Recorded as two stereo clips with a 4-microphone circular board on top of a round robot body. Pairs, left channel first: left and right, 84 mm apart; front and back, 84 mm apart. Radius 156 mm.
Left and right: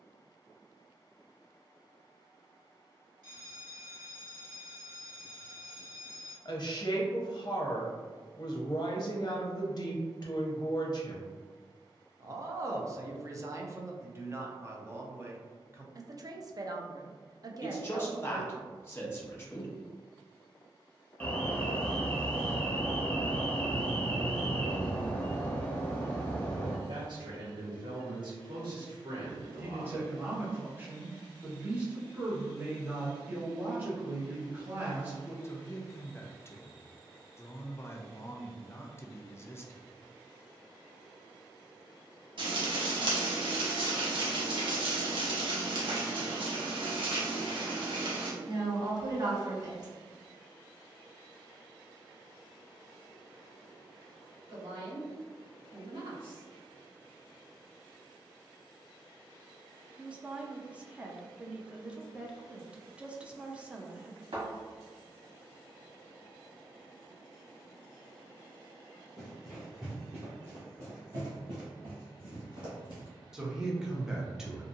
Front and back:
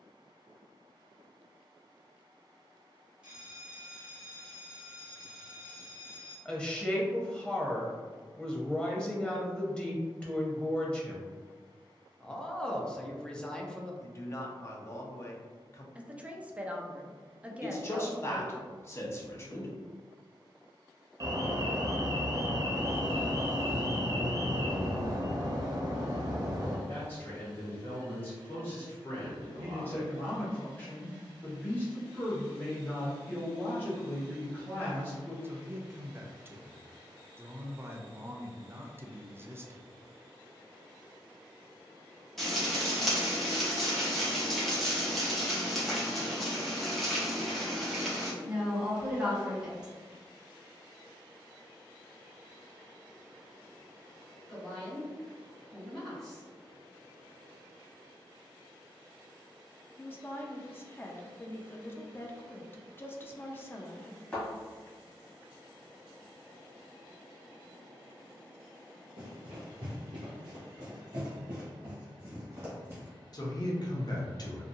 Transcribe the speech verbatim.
A shape of horror was rising out of the deep to engorge him. Oh, so you've resigned from the... You do not, by a long way. Come. As the train sped onward, again... It's just that, said Sir Richmond. Baxter had been Feldman's closest friend. In its economic function, the beast of burden may not illogically be classed with... So he had come back to it, drawn by a longing not to be resisted. No, I'll put it off for a bit. The lion and the mouse. He was lying with his head beneath a little bed quilt, just as Marcella had. So he had come back to it,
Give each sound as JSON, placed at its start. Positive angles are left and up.
{"t": 3.2, "sound": "a bell", "azimuth_deg": -105, "distance_m": 1.7}
{"t": 6.5, "sound": "a woman speaking", "azimuth_deg": 70, "distance_m": 0.7}
{"t": 12.2, "sound": "a man speaking", "azimuth_deg": -75, "distance_m": 0.7}
{"t": 14.0, "sound": "a man speaking", "azimuth_deg": -40, "distance_m": 0.8}
{"t": 15.9, "sound": "a woman speaking", "azimuth_deg": -110, "distance_m": 0.6}
{"t": 17.6, "sound": "a man speaking", "azimuth_deg": 40, "distance_m": 1.1}
{"t": 21.2, "sound": "an alarm", "azimuth_deg": 160, "distance_m": 0.9}
{"t": 26.9, "sound": "a man speaking", "azimuth_deg": -65, "distance_m": 1.7}
{"t": 29.6, "sound": "a man speaking", "azimuth_deg": -50, "distance_m": 1.3}
{"t": 35.4, "sound": "a man speaking", "azimuth_deg": 130, "distance_m": 0.6}
{"t": 42.4, "sound": "frying", "azimuth_deg": -90, "distance_m": 1.1}
{"t": 48.4, "sound": "a woman speaking", "azimuth_deg": -105, "distance_m": 1.4}
{"t": 54.5, "sound": "a woman speaking", "azimuth_deg": -85, "distance_m": 1.8}
{"t": 60.0, "sound": "a woman speaking", "azimuth_deg": -25, "distance_m": 0.6}
{"t": 64.3, "sound": "a thud", "azimuth_deg": -80, "distance_m": 1.3}
{"t": 69.2, "sound": "running footsteps", "azimuth_deg": 165, "distance_m": 0.8}
{"t": 73.3, "sound": "a man speaking", "azimuth_deg": -10, "distance_m": 0.9}